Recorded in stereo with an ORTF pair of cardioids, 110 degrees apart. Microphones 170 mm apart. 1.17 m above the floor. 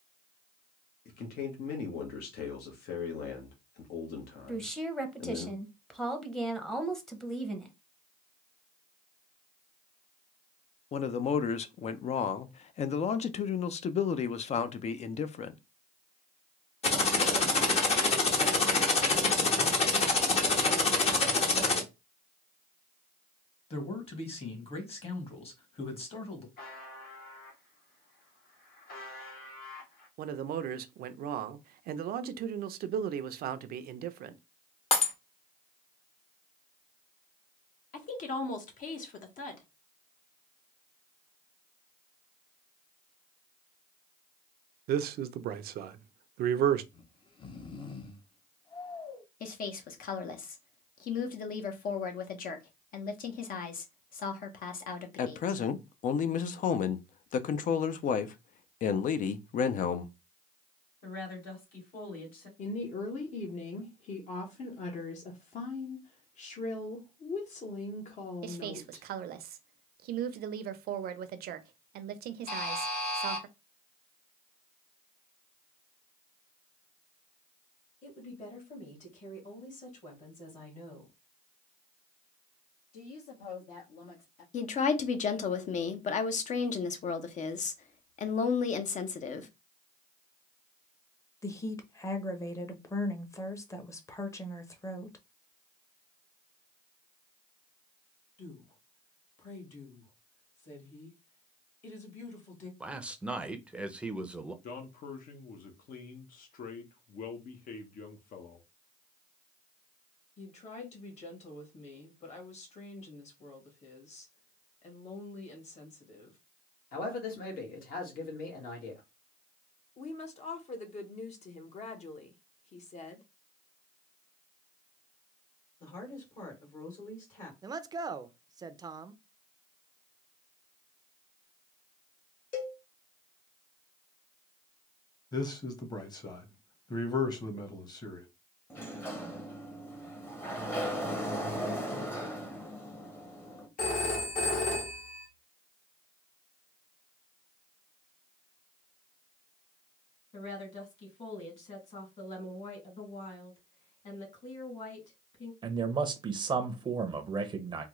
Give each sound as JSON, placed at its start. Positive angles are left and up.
{"t": 1.1, "sound": "a man speaking", "azimuth_deg": 70, "distance_m": 1.2}
{"t": 4.5, "sound": "a woman speaking", "azimuth_deg": 0, "distance_m": 0.8}
{"t": 10.9, "sound": "a man speaking", "azimuth_deg": 40, "distance_m": 0.5}
{"t": 16.8, "sound": "typing on a keyboard", "azimuth_deg": 40, "distance_m": 1.0}
{"t": 23.7, "sound": "a man speaking", "azimuth_deg": 35, "distance_m": 1.6}
{"t": 26.6, "sound": "a buzzer", "azimuth_deg": 65, "distance_m": 1.8}
{"t": 30.2, "sound": "a man speaking", "azimuth_deg": -65, "distance_m": 0.5}
{"t": 34.9, "sound": "breaking glass", "azimuth_deg": 40, "distance_m": 1.1}
{"t": 37.9, "sound": "a woman speaking", "azimuth_deg": 50, "distance_m": 1.1}
{"t": 44.9, "sound": "a man speaking", "azimuth_deg": -65, "distance_m": 0.5}
{"t": 46.9, "sound": "snoring", "azimuth_deg": 30, "distance_m": 0.7}
{"t": 49.4, "sound": "a woman speaking", "azimuth_deg": 60, "distance_m": 1.0}
{"t": 55.2, "sound": "a man speaking", "azimuth_deg": 50, "distance_m": 0.5}
{"t": 61.0, "sound": "a woman speaking", "azimuth_deg": 65, "distance_m": 2.0}
{"t": 62.6, "sound": "a woman speaking", "azimuth_deg": 45, "distance_m": 1.0}
{"t": 68.4, "sound": "a woman speaking", "azimuth_deg": -70, "distance_m": 0.7}
{"t": 72.5, "sound": "a buzzer", "azimuth_deg": 70, "distance_m": 2.0}
{"t": 78.0, "sound": "a woman speaking", "azimuth_deg": 45, "distance_m": 1.9}
{"t": 82.9, "sound": "a woman speaking", "azimuth_deg": 70, "distance_m": 1.5}
{"t": 84.5, "sound": "a woman speaking", "azimuth_deg": 45, "distance_m": 0.8}
{"t": 91.4, "sound": "a woman speaking", "azimuth_deg": 15, "distance_m": 0.9}
{"t": 98.4, "sound": "a woman speaking", "azimuth_deg": 45, "distance_m": 1.7}
{"t": 102.8, "sound": "a man speaking", "azimuth_deg": -5, "distance_m": 0.6}
{"t": 104.6, "sound": "a man speaking", "azimuth_deg": 55, "distance_m": 0.8}
{"t": 110.4, "sound": "a woman speaking", "azimuth_deg": 40, "distance_m": 1.7}
{"t": 116.9, "sound": "a man speaking", "azimuth_deg": 60, "distance_m": 1.7}
{"t": 120.0, "sound": "a woman speaking", "azimuth_deg": 40, "distance_m": 1.0}
{"t": 125.8, "sound": "a woman speaking", "azimuth_deg": 55, "distance_m": 2.0}
{"t": 127.6, "sound": "a man speaking", "azimuth_deg": -25, "distance_m": 0.5}
{"t": 132.5, "sound": "a cowbell", "azimuth_deg": 50, "distance_m": 1.9}
{"t": 135.3, "sound": "a man speaking", "azimuth_deg": 25, "distance_m": 1.1}
{"t": 138.7, "sound": "a sliding door", "azimuth_deg": 15, "distance_m": 0.9}
{"t": 143.8, "sound": "a phone ringing", "azimuth_deg": 50, "distance_m": 1.4}
{"t": 150.3, "sound": "a woman speaking", "azimuth_deg": 40, "distance_m": 2.0}
{"t": 155.6, "sound": "a man speaking", "azimuth_deg": -30, "distance_m": 0.6}